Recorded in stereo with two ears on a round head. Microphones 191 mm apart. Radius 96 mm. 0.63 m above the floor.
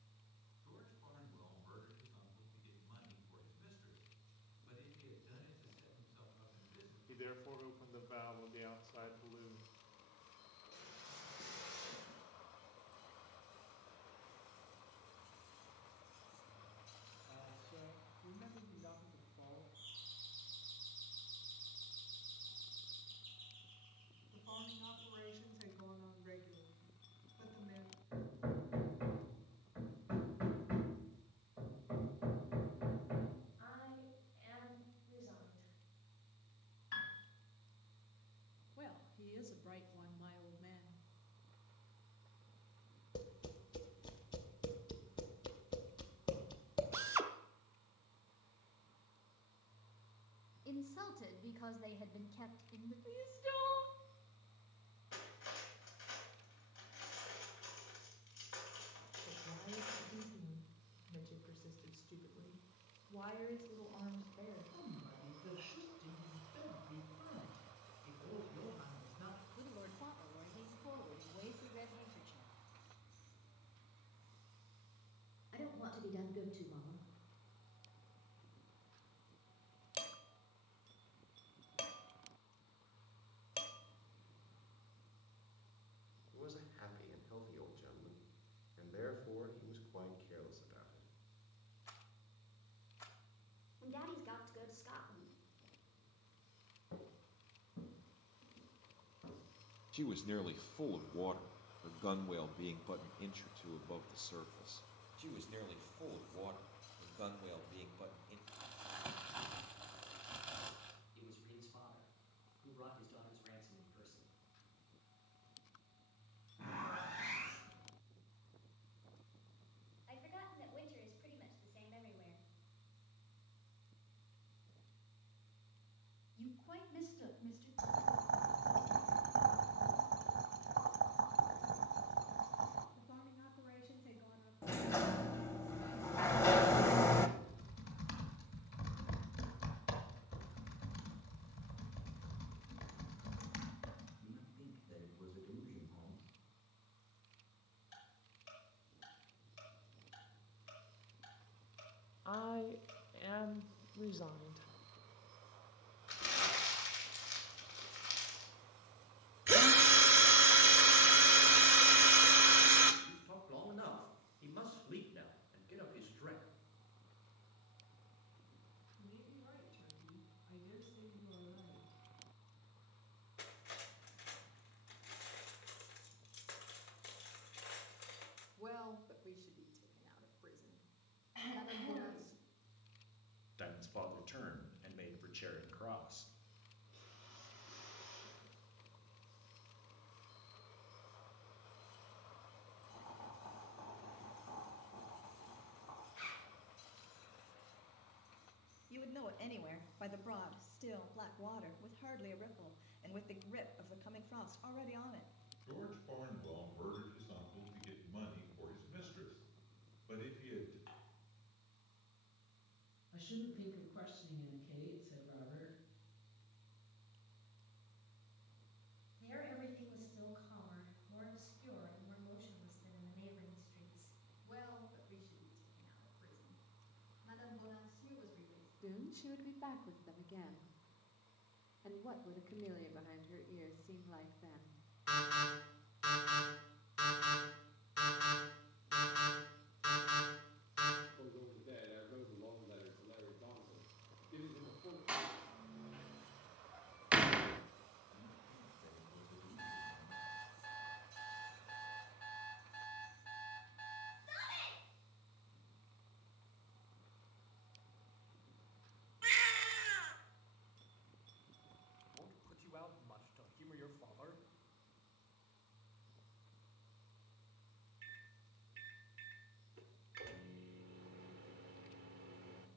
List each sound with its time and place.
0.6 s a man speaking: 80° left, 6.5 m
7.1 s a man speaking: 20° left (ahead or behind), 1.1 m
10.7 s a whoosh: 55° left (ahead or behind), 2 m
17.3 s a man speaking: 45° left (ahead or behind), 1.7 m
19.7 s a doorbell: 10° left (ahead or behind), 5.5 m
24.3 s a woman speaking: 55° right (ahead or behind), 1.9 m
28.1 s hammering: 10° right (ahead or behind), 3 m
33.6 s a woman speaking: 35° left (ahead or behind), 5 m
36.9 s a piano: 75° left (ahead or behind), 2.5 m
38.8 s a woman speaking: 45° left (ahead or behind), 1.4 m
43.1 s tapping: 20° left (ahead or behind), 0.7 m
46.9 s a drill: 10° right (ahead or behind), 0.6 m
50.6 s a woman speaking: 15° left (ahead or behind), 1.1 m
53.0 s crying: 10° left (ahead or behind), 0.9 m
55.1 s cutlery clinking: 65° left (ahead or behind), 2.5 m
59.2 s a woman speaking: 25° left (ahead or behind), 2 m
64.7 s a woman speaking: 45° right (ahead or behind), 3.5 m
69.6 s a woman speaking: 25° left (ahead or behind), 1.5 m
75.5 s a woman speaking: 40° left (ahead or behind), 1.5 m
80.0 s dishes clattering: 30° left (ahead or behind), 1.6 m
86.3 s a man speaking: 65° left (ahead or behind), 2.0 m
91.9 s a rattle: 15° left (ahead or behind), 1.3 m
93.8 s a woman speaking: 15° left (ahead or behind), 1.8 m
96.9 s footsteps: 60° left (ahead or behind), 1.4 m; by 99.4 s 70° left (ahead or behind), 4.5 m
99.9 s a man speaking: 20° left (ahead or behind), 0.5 m
105.2 s a man speaking: 30° right (ahead or behind), 0.9 m
108.5 s crumpling: 5° right (ahead or behind), 1.1 m
111.2 s a man speaking: 80° left, 5 m
116.6 s a zipper: 10° left (ahead or behind), 6 m
120.1 s a woman speaking: 40° left (ahead or behind), 3.5 m
126.4 s a woman speaking: 50° left (ahead or behind), 3 m
127.8 s boiling: 50° right (ahead or behind), 0.8 m
133.0 s a woman speaking: 40° left (ahead or behind), 1.0 m
134.6 s a sliding door: 15° left (ahead or behind), 0.6 m
137.4 s typing on a keyboard: 45° left (ahead or behind), 1.4 m
144.2 s a man speaking: centre (ahead or behind), 6.5 m
147.9 s ticking: 80° left, 5.5 m
152.2 s a woman speaking: 20° left (ahead or behind), 0.6 m
156.1 s crumpling: 55° left (ahead or behind), 2.5 m
159.5 s a drill: 10° right (ahead or behind), 0.9 m
163.0 s a man speaking: 50° left (ahead or behind), 3 m
169.0 s a woman speaking: 75° left (ahead or behind), 4 m
173.4 s cutlery clinking: 50° left (ahead or behind), 1.1 m
178.6 s a woman speaking: 15° right (ahead or behind), 1.6 m
181.3 s throat clearing: 75° left (ahead or behind), 5 m
183.6 s a man speaking: 55° left (ahead or behind), 1.7 m
186.9 s a whoosh: 35° left (ahead or behind), 4.5 m
192.9 s boiling: 80° left, 4 m
196.2 s a zipper: 70° left (ahead or behind), 4.5 m
198.9 s a woman speaking: 35° left (ahead or behind), 0.9 m
205.7 s a man speaking: 35° left (ahead or behind), 3.5 m
210.9 s dishes clattering: 70° left (ahead or behind), 3 m
213.1 s a woman speaking: 70° left (ahead or behind), 3 m
219.2 s a woman speaking: 45° left (ahead or behind), 5 m
224.4 s a woman speaking: 60° left (ahead or behind), 4 m
228.8 s a woman speaking: 15° left (ahead or behind), 1.2 m
235.1 s an alarm: 80° left, 6 m
241.1 s a man speaking: 35° left (ahead or behind), 1.7 m
245.1 s a door slam: 5° right (ahead or behind), 0.6 m
248.1 s a man speaking: 65° left (ahead or behind), 2 m
249.6 s an alarm clock: 5° left (ahead or behind), 1.5 m
254.3 s a shout: 55° left (ahead or behind), 3 m
259.2 s a baby crying: 60° right (ahead or behind), 1.1 m
262.1 s a man speaking: 10° left (ahead or behind), 1.4 m
268.0 s a microwave: 50° right (ahead or behind), 1.2 m